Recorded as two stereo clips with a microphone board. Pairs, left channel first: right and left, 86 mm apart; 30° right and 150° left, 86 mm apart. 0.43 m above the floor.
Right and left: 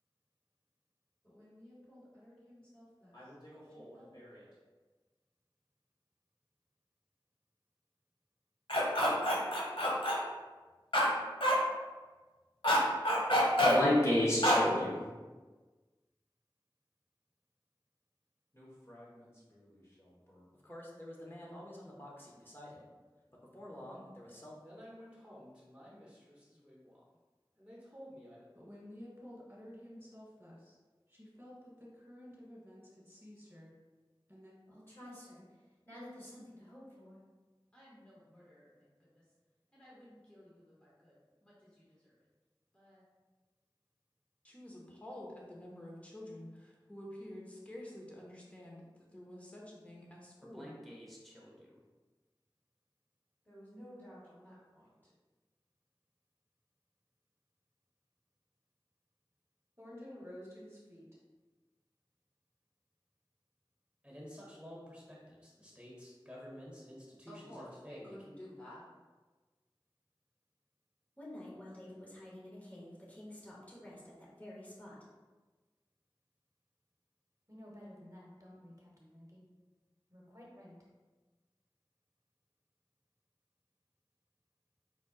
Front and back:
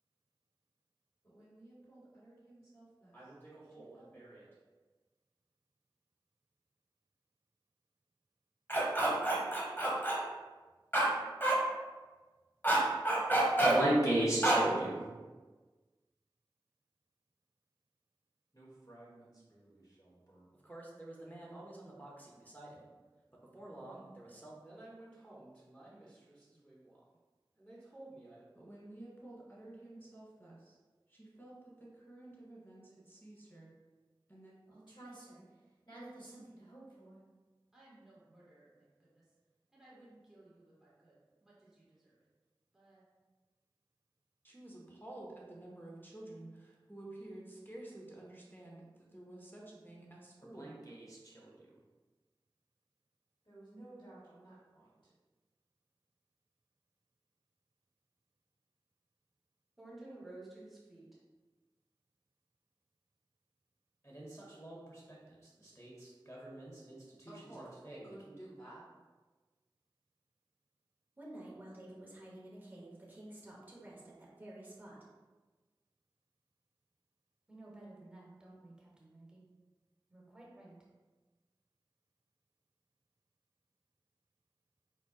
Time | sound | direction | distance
1.2 | a woman speaking | 20° right | 1.8 m
3.1 | a man speaking | 90° right | 1.6 m
8.7 | a dog barking | 95° right | 0.8 m
13.6 | a man speaking | 60° right | 1.6 m
18.5 | a man speaking | 50° right | 1.4 m
20.5 | a man speaking | 75° right | 0.8 m
24.6 | a man speaking | 25° left | 1.0 m
28.6 | a woman speaking | 25° left | 1.5 m
34.7 | a woman speaking | 30° right | 2.0 m
37.7 | a woman speaking | 135° right | 1.0 m
44.5 | a woman speaking | 45° right | 0.8 m
50.4 | a man speaking | 5° right | 1.0 m
53.5 | a woman speaking | 25° right | 2.0 m
59.8 | a woman speaking | 65° left | 1.2 m
64.0 | a man speaking | 15° left | 1.4 m
67.3 | a woman speaking | 35° right | 0.9 m
71.2 | a woman speaking | 150° right | 1.2 m
77.5 | a woman speaking | 75° left | 0.9 m